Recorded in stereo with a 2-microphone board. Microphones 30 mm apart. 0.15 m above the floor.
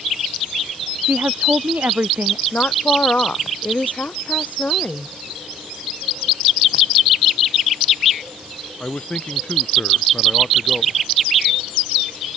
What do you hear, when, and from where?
1.0 s a woman speaking: 70° right (ahead or behind)
2.5 s a woman speaking: 60° left (ahead or behind)
8.8 s a man speaking: 40° left (ahead or behind)